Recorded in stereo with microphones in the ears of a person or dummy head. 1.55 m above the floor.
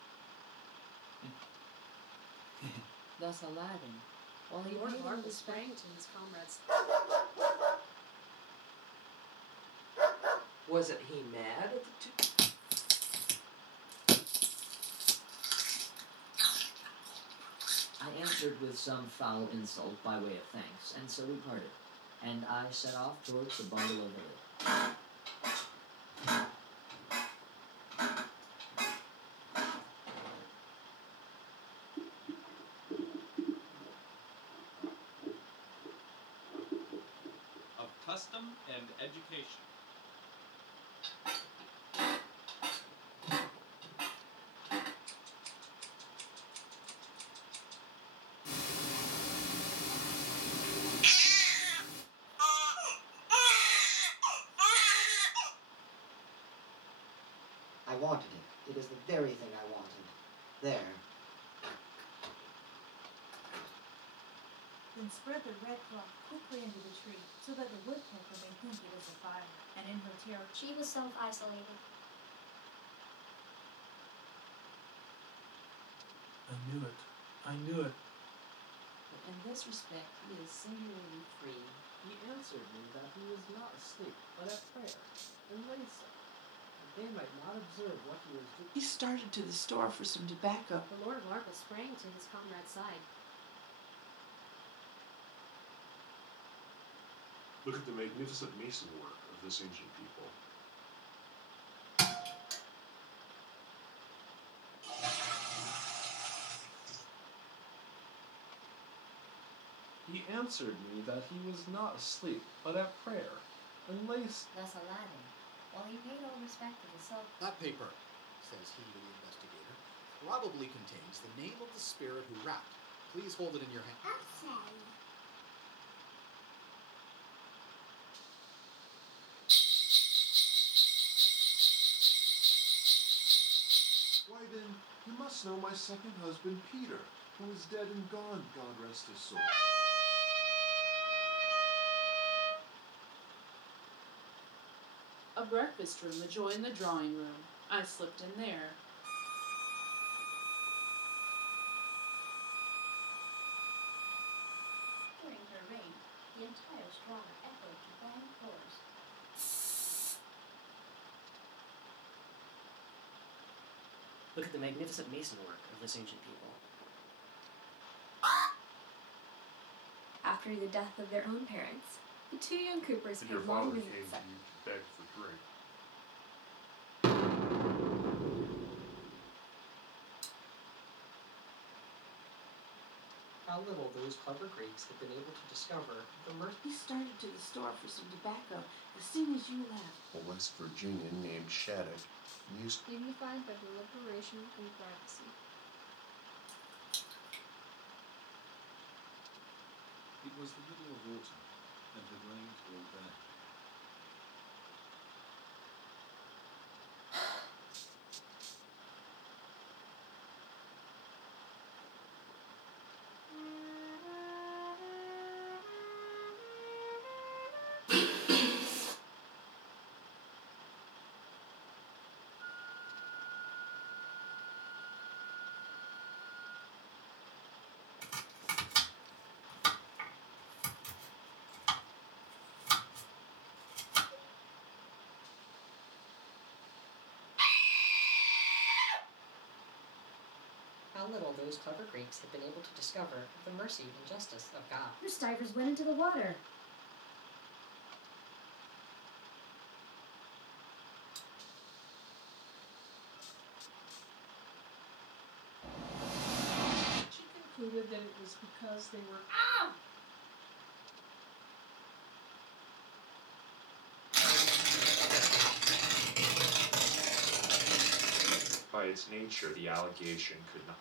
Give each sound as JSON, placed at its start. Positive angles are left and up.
{"t": 1.2, "sound": "laughter", "side_deg": -60, "distance_m": 1.2}
{"t": 3.2, "sound": "a woman speaking", "side_deg": -25, "distance_m": 0.9}
{"t": 4.6, "sound": "a woman speaking", "side_deg": -70, "distance_m": 1.0}
{"t": 6.7, "sound": "a dog barking", "side_deg": -45, "distance_m": 1.5}
{"t": 10.7, "sound": "a woman speaking", "side_deg": -50, "distance_m": 1.4}
{"t": 12.2, "sound": "chewing", "side_deg": -25, "distance_m": 1.0}
{"t": 18.0, "sound": "a man speaking", "side_deg": -50, "distance_m": 1.0}
{"t": 23.5, "sound": "a squeak", "side_deg": -65, "distance_m": 1.9}
{"t": 30.1, "sound": "a gunshot", "side_deg": -25, "distance_m": 0.7}
{"t": 32.0, "sound": "boiling", "side_deg": -55, "distance_m": 2.0}
{"t": 37.8, "sound": "a man speaking", "side_deg": 75, "distance_m": 0.6}
{"t": 41.0, "sound": "a squeak", "side_deg": -35, "distance_m": 2.0}
{"t": 45.1, "sound": "scissors", "side_deg": -65, "distance_m": 1.8}
{"t": 48.5, "sound": "ticking", "side_deg": 60, "distance_m": 0.6}
{"t": 51.0, "sound": "a baby crying", "side_deg": -35, "distance_m": 0.5}
{"t": 57.9, "sound": "a man speaking", "side_deg": -70, "distance_m": 1.6}
{"t": 61.6, "sound": "a bird", "side_deg": -20, "distance_m": 1.5}
{"t": 65.0, "sound": "a woman speaking", "side_deg": -65, "distance_m": 0.9}
{"t": 70.5, "sound": "a woman speaking", "side_deg": 80, "distance_m": 0.6}
{"t": 76.5, "sound": "a man speaking", "side_deg": -40, "distance_m": 0.7}
{"t": 79.1, "sound": "a woman speaking", "side_deg": -60, "distance_m": 1.2}
{"t": 82.0, "sound": "a man speaking", "side_deg": -65, "distance_m": 0.6}
{"t": 88.8, "sound": "a woman speaking", "side_deg": -60, "distance_m": 0.7}
{"t": 90.9, "sound": "a woman speaking", "side_deg": -55, "distance_m": 0.6}
{"t": 97.6, "sound": "a man speaking", "side_deg": -65, "distance_m": 1.7}
{"t": 102.0, "sound": "a thud", "side_deg": -55, "distance_m": 2.5}
{"t": 104.8, "sound": "a toilet flushing", "side_deg": -60, "distance_m": 1.0}
{"t": 110.1, "sound": "a man speaking", "side_deg": -20, "distance_m": 0.6}
{"t": 114.5, "sound": "a woman speaking", "side_deg": -35, "distance_m": 1.3}
{"t": 117.4, "sound": "a man speaking", "side_deg": -30, "distance_m": 0.7}
{"t": 124.0, "sound": "a child speaking", "side_deg": 65, "distance_m": 0.9}
{"t": 129.5, "sound": "a bell", "side_deg": -65, "distance_m": 1.3}
{"t": 134.3, "sound": "a man speaking", "side_deg": 0, "distance_m": 0.6}
{"t": 139.3, "sound": "a trumpet", "side_deg": -35, "distance_m": 1.8}
{"t": 145.4, "sound": "a woman speaking", "side_deg": -30, "distance_m": 0.8}
{"t": 149.0, "sound": "a violin", "side_deg": -55, "distance_m": 0.7}
{"t": 155.2, "sound": "a woman speaking", "side_deg": -85, "distance_m": 1.9}
{"t": 159.3, "sound": "a hiss", "side_deg": -55, "distance_m": 2.5}
{"t": 164.3, "sound": "a man speaking", "side_deg": -45, "distance_m": 0.7}
{"t": 168.2, "sound": "an alarm", "side_deg": -25, "distance_m": 0.7}
{"t": 170.2, "sound": "a woman speaking", "side_deg": -80, "distance_m": 1.2}
{"t": 173.2, "sound": "a man speaking", "side_deg": 20, "distance_m": 0.6}
{"t": 177.0, "sound": "an explosion", "side_deg": -30, "distance_m": 0.7}
{"t": 180.2, "sound": "chewing", "side_deg": -80, "distance_m": 1.8}
{"t": 183.5, "sound": "a man speaking", "side_deg": -65, "distance_m": 1.7}
{"t": 186.6, "sound": "a woman speaking", "side_deg": 20, "distance_m": 0.6}
{"t": 190.1, "sound": "a man speaking", "side_deg": -20, "distance_m": 0.7}
{"t": 192.9, "sound": "a woman speaking", "side_deg": -80, "distance_m": 0.7}
{"t": 196.5, "sound": "a crack", "side_deg": -50, "distance_m": 1.1}
{"t": 200.2, "sound": "a man speaking", "side_deg": 0, "distance_m": 0.8}
{"t": 207.1, "sound": "breathing", "side_deg": -35, "distance_m": 1.7}
{"t": 213.3, "sound": "a flute", "side_deg": -55, "distance_m": 1.1}
{"t": 217.9, "sound": "throat clearing", "side_deg": -20, "distance_m": 1.4}
{"t": 222.4, "sound": "a flute", "side_deg": -45, "distance_m": 2.0}
{"t": 228.0, "sound": "chopping", "side_deg": -80, "distance_m": 1.8}
{"t": 234.1, "sound": "a cowbell", "side_deg": -45, "distance_m": 1.8}
{"t": 237.4, "sound": "a scream", "side_deg": -20, "distance_m": 1.3}
{"t": 240.9, "sound": "a man speaking", "side_deg": -45, "distance_m": 1.2}
{"t": 245.0, "sound": "a woman speaking", "side_deg": 60, "distance_m": 0.7}
{"t": 251.2, "sound": "chewing", "side_deg": -65, "distance_m": 1.8}
{"t": 255.6, "sound": "an explosion", "side_deg": -40, "distance_m": 1.7}
{"t": 257.1, "sound": "a woman speaking", "side_deg": -30, "distance_m": 1.7}
{"t": 259.3, "sound": "a shout", "side_deg": -25, "distance_m": 1.0}
{"t": 264.1, "sound": "tearing paper", "side_deg": -75, "distance_m": 1.0}
{"t": 268.7, "sound": "a man speaking", "side_deg": -65, "distance_m": 1.4}